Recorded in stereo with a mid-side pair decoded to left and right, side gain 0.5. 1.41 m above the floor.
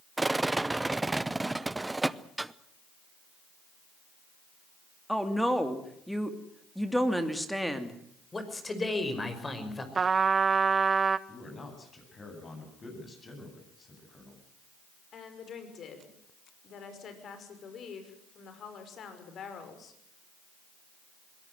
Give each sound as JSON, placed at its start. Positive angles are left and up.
{"t": 0.2, "sound": "a rattle", "azimuth_deg": -15, "distance_m": 0.8}
{"t": 5.1, "sound": "a woman speaking", "azimuth_deg": 0, "distance_m": 2.5}
{"t": 8.3, "sound": "a man speaking", "azimuth_deg": 25, "distance_m": 5.5}
{"t": 9.9, "sound": "a trumpet", "azimuth_deg": -35, "distance_m": 1.0}
{"t": 11.3, "sound": "a man speaking", "azimuth_deg": 35, "distance_m": 9.5}
{"t": 15.1, "sound": "a woman speaking", "azimuth_deg": 55, "distance_m": 5.5}